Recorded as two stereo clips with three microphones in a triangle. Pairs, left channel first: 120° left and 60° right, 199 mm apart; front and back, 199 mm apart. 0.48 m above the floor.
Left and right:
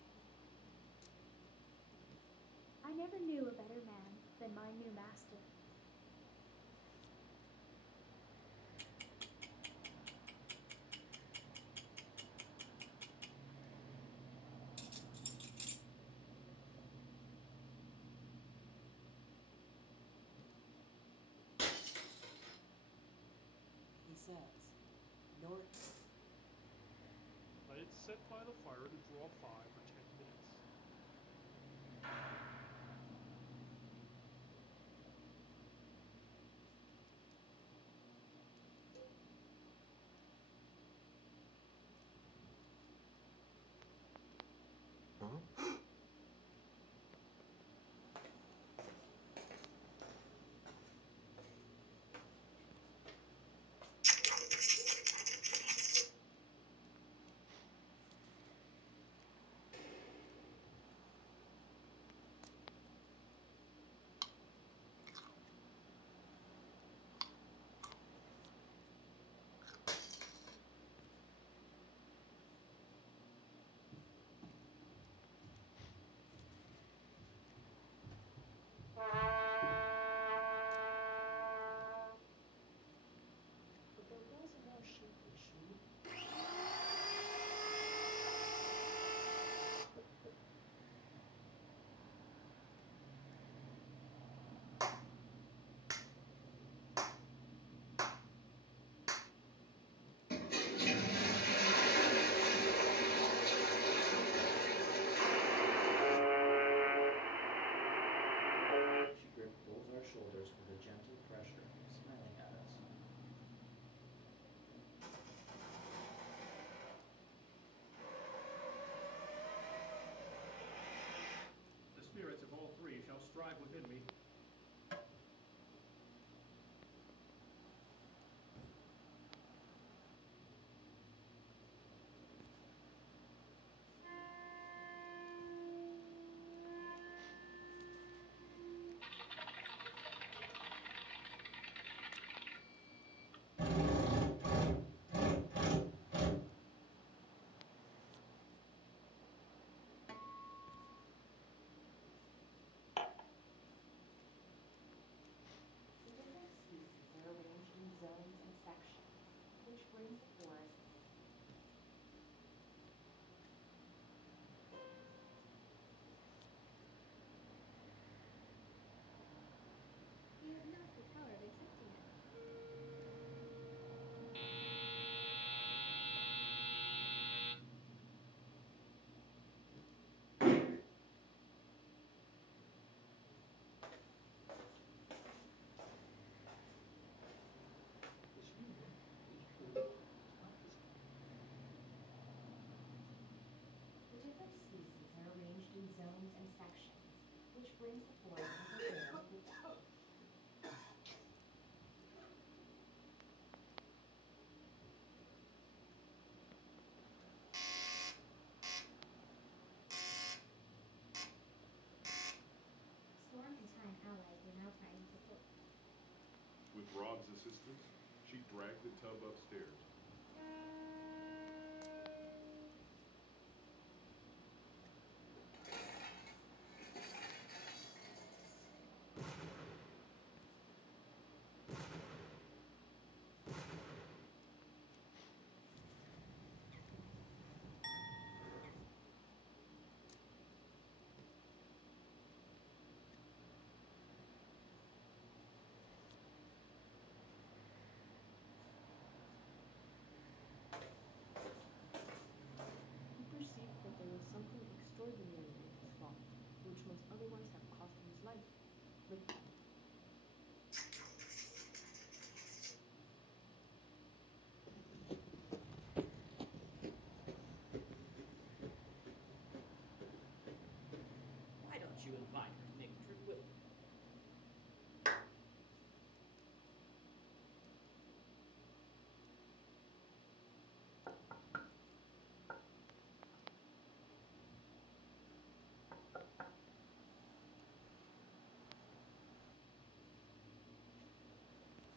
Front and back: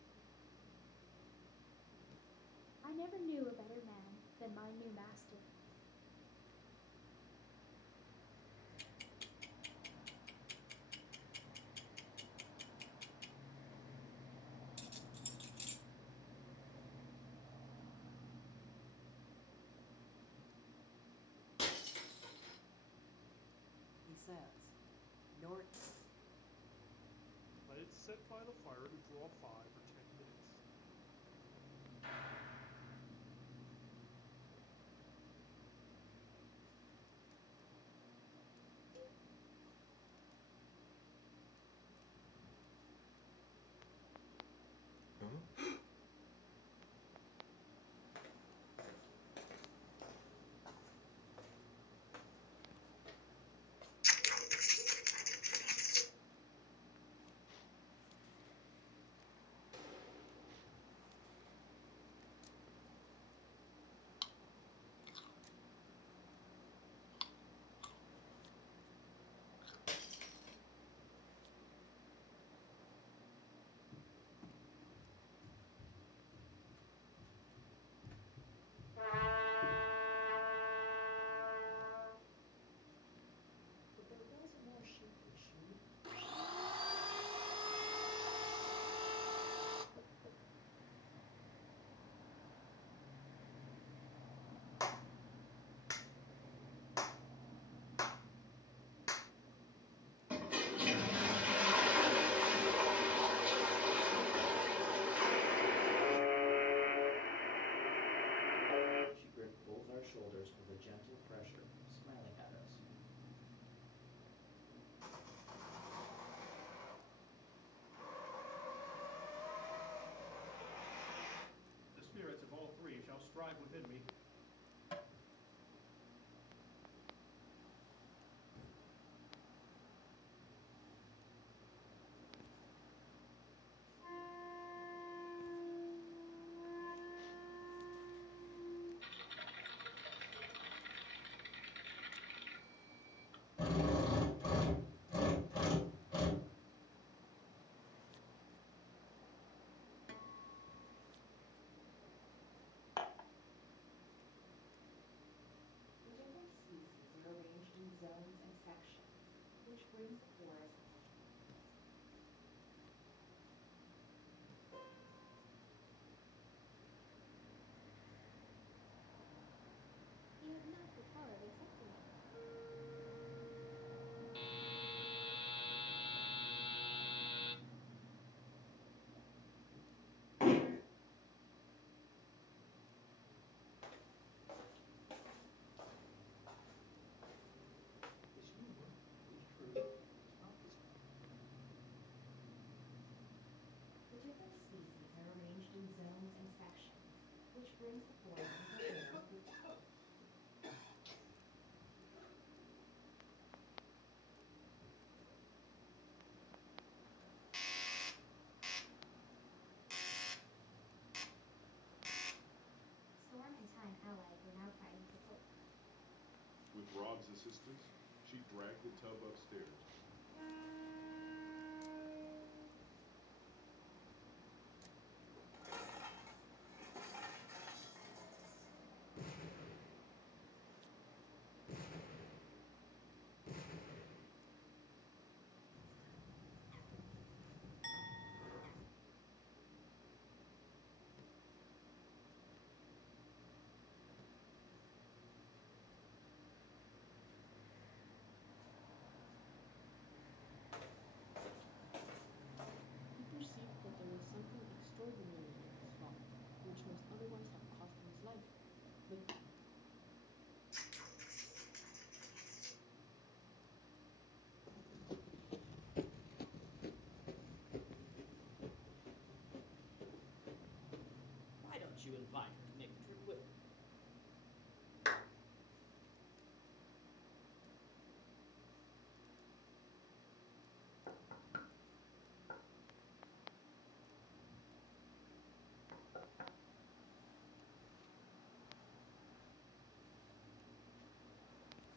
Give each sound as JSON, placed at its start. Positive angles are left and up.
{"t": 2.8, "sound": "a woman speaking", "azimuth_deg": 55, "distance_m": 0.9}
{"t": 8.8, "sound": "ticking", "azimuth_deg": 20, "distance_m": 1.0}
{"t": 14.8, "sound": "keys jangling", "azimuth_deg": -120, "distance_m": 2.0}
{"t": 21.6, "sound": "breaking glass", "azimuth_deg": 60, "distance_m": 4.0}
{"t": 24.1, "sound": "a woman speaking", "azimuth_deg": -75, "distance_m": 1.1}
{"t": 25.7, "sound": "a dropped coin", "azimuth_deg": 75, "distance_m": 4.5}
{"t": 27.7, "sound": "a man speaking", "azimuth_deg": 45, "distance_m": 0.8}
{"t": 32.0, "sound": "a gunshot", "azimuth_deg": -120, "distance_m": 3.0}
{"t": 39.0, "sound": "a cowbell", "azimuth_deg": 140, "distance_m": 0.6}
{"t": 45.2, "sound": "breathing", "azimuth_deg": 10, "distance_m": 0.8}
{"t": 48.1, "sound": "footsteps", "azimuth_deg": 5, "distance_m": 2.0}
{"t": 54.0, "sound": "scissors", "azimuth_deg": -15, "distance_m": 0.7}
{"t": 59.7, "sound": "a gunshot", "azimuth_deg": 120, "distance_m": 1.5}
{"t": 64.2, "sound": "chewing", "azimuth_deg": -10, "distance_m": 0.6}
{"t": 69.9, "sound": "breaking glass", "azimuth_deg": 45, "distance_m": 1.0}
{"t": 73.9, "sound": "a cupboard door", "azimuth_deg": -65, "distance_m": 1.4}
{"t": 79.0, "sound": "a trumpet", "azimuth_deg": 0, "distance_m": 3.0}
{"t": 84.0, "sound": "a woman speaking", "azimuth_deg": 35, "distance_m": 3.0}
{"t": 86.0, "sound": "a blender", "azimuth_deg": 130, "distance_m": 1.2}
{"t": 90.0, "sound": "tapping", "azimuth_deg": 80, "distance_m": 4.5}
{"t": 94.8, "sound": "a clap", "azimuth_deg": -30, "distance_m": 0.5}
{"t": 100.3, "sound": "a toilet flushing", "azimuth_deg": 100, "distance_m": 1.2}
{"t": 105.2, "sound": "a buzzer", "azimuth_deg": 20, "distance_m": 2.0}
{"t": 109.2, "sound": "a man speaking", "azimuth_deg": 60, "distance_m": 6.0}
{"t": 115.0, "sound": "sawing", "azimuth_deg": 70, "distance_m": 5.0}
{"t": 121.9, "sound": "a man speaking", "azimuth_deg": -95, "distance_m": 3.0}
{"t": 124.9, "sound": "tapping", "azimuth_deg": -65, "distance_m": 2.5}
{"t": 128.6, "sound": "a thud", "azimuth_deg": 25, "distance_m": 2.0}
{"t": 134.0, "sound": "a flute", "azimuth_deg": 70, "distance_m": 4.5}
{"t": 139.0, "sound": "typing on a keyboard", "azimuth_deg": -155, "distance_m": 0.9}
{"t": 143.6, "sound": "a drill", "azimuth_deg": -70, "distance_m": 4.0}
{"t": 150.1, "sound": "a guitar", "azimuth_deg": -155, "distance_m": 1.1}
{"t": 153.0, "sound": "dishes clattering", "azimuth_deg": 70, "distance_m": 1.1}
{"t": 156.0, "sound": "a woman speaking", "azimuth_deg": 30, "distance_m": 4.0}
{"t": 160.9, "sound": "footsteps", "azimuth_deg": -125, "distance_m": 0.7}
{"t": 164.7, "sound": "a piano", "azimuth_deg": 70, "distance_m": 3.5}
{"t": 170.4, "sound": "a woman speaking", "azimuth_deg": 125, "distance_m": 1.0}
{"t": 172.3, "sound": "a flute", "azimuth_deg": -75, "distance_m": 2.5}
{"t": 174.3, "sound": "a buzzer", "azimuth_deg": 60, "distance_m": 0.7}
{"t": 180.4, "sound": "hammering", "azimuth_deg": -55, "distance_m": 2.0}
{"t": 183.8, "sound": "footsteps", "azimuth_deg": 55, "distance_m": 4.5}
{"t": 188.3, "sound": "a man speaking", "azimuth_deg": 65, "distance_m": 5.0}
{"t": 189.8, "sound": "a cowbell", "azimuth_deg": -135, "distance_m": 1.1}
{"t": 194.1, "sound": "a woman speaking", "azimuth_deg": 30, "distance_m": 4.0}
{"t": 198.4, "sound": "a cough", "azimuth_deg": 50, "distance_m": 5.5}
{"t": 201.0, "sound": "laughter", "azimuth_deg": 60, "distance_m": 5.0}
{"t": 207.5, "sound": "a doorbell", "azimuth_deg": -80, "distance_m": 1.1}
{"t": 213.2, "sound": "a woman speaking", "azimuth_deg": 80, "distance_m": 4.5}
{"t": 216.7, "sound": "a man speaking", "azimuth_deg": -135, "distance_m": 1.5}
{"t": 220.3, "sound": "a flute", "azimuth_deg": -100, "distance_m": 1.6}
{"t": 222.8, "sound": "footsteps", "azimuth_deg": 70, "distance_m": 1.1}
{"t": 225.4, "sound": "dishes clattering", "azimuth_deg": 110, "distance_m": 0.9}
{"t": 229.2, "sound": "an explosion", "azimuth_deg": 30, "distance_m": 1.1}
{"t": 235.7, "sound": "a bird", "azimuth_deg": -80, "distance_m": 2.5}
{"t": 237.8, "sound": "a clink", "azimuth_deg": 150, "distance_m": 0.6}
{"t": 244.5, "sound": "footsteps", "azimuth_deg": 100, "distance_m": 1.8}
{"t": 250.7, "sound": "footsteps", "azimuth_deg": 60, "distance_m": 6.0}
{"t": 253.2, "sound": "a woman speaking", "azimuth_deg": -135, "distance_m": 1.4}
{"t": 259.3, "sound": "tapping", "azimuth_deg": 50, "distance_m": 2.0}
{"t": 260.7, "sound": "scissors", "azimuth_deg": 75, "distance_m": 5.0}
{"t": 264.7, "sound": "running footsteps", "azimuth_deg": 75, "distance_m": 1.0}
{"t": 271.6, "sound": "a man speaking", "azimuth_deg": -45, "distance_m": 1.7}
{"t": 275.1, "sound": "a clap", "azimuth_deg": -15, "distance_m": 1.8}
{"t": 281.1, "sound": "knocking", "azimuth_deg": 40, "distance_m": 1.7}
{"t": 287.8, "sound": "footsteps", "azimuth_deg": -85, "distance_m": 0.8}